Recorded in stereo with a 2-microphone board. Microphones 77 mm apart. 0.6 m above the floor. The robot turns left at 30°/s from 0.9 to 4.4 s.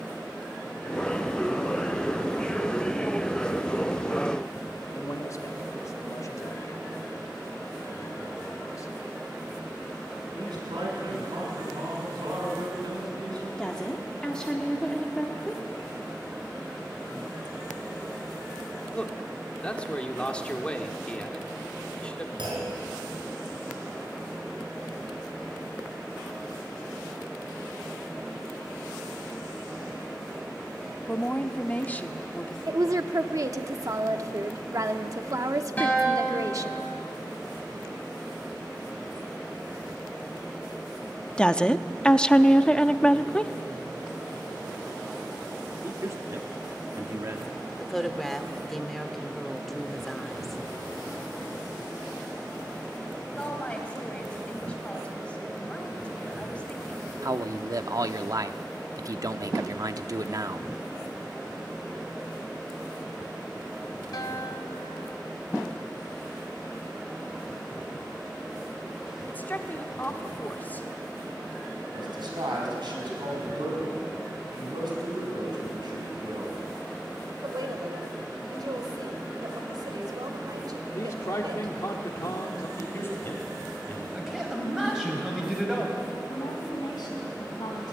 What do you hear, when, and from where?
5.0 s a man speaking: 45° left (ahead or behind), 2 m
10.3 s a man speaking: 65° right (ahead or behind), 7.5 m
13.6 s a woman speaking: 10° left (ahead or behind), 1.2 m
18.9 s a man speaking: 15° left (ahead or behind), 1.9 m
22.4 s a clunk: 80° right, 7.5 m
31.1 s a woman speaking: 20° left (ahead or behind), 0.9 m
32.7 s a woman speaking: 45° right (ahead or behind), 1.1 m
35.8 s a guitar: 20° left (ahead or behind), 4 m
41.4 s a woman speaking: 15° left (ahead or behind), 0.6 m
45.8 s a man speaking: 40° right (ahead or behind), 1.0 m
47.8 s a woman speaking: centre (ahead or behind), 1.4 m
53.3 s a woman speaking: 15° left (ahead or behind), 3 m
57.2 s a man speaking: 50° right (ahead or behind), 0.7 m
64.1 s a guitar: 55° left (ahead or behind), 1.7 m
69.3 s a woman speaking: 20° left (ahead or behind), 1.7 m
71.9 s a man speaking: 70° right (ahead or behind), 5 m
77.4 s a woman speaking: 60° right (ahead or behind), 3.5 m
80.9 s a man speaking: 45° left (ahead or behind), 1.3 m
82.8 s a man speaking: 30° left (ahead or behind), 4 m
84.1 s a man speaking: 10° right (ahead or behind), 4 m
86.3 s a woman speaking: 60° left (ahead or behind), 4.5 m